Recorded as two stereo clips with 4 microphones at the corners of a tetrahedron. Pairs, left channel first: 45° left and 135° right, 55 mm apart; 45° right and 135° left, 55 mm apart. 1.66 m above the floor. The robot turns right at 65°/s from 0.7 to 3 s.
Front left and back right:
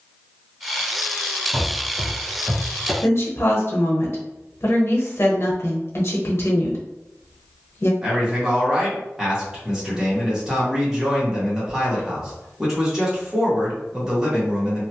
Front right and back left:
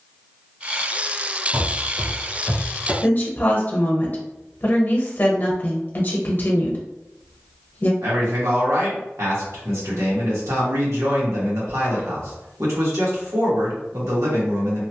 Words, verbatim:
Then she paused a moment, but her niece said nothing, and she continued. "Everything all right?" asked Mister Damon as Tom rejoined them in the pilot house, which was just forward of the living room in the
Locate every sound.
1.5 s running footsteps: 170° left, 1.8 m; by 2.9 s 165° left, 1.6 m
3.0 s a woman speaking: 10° left, 0.9 m
8.0 s a man speaking: 150° left, 1.4 m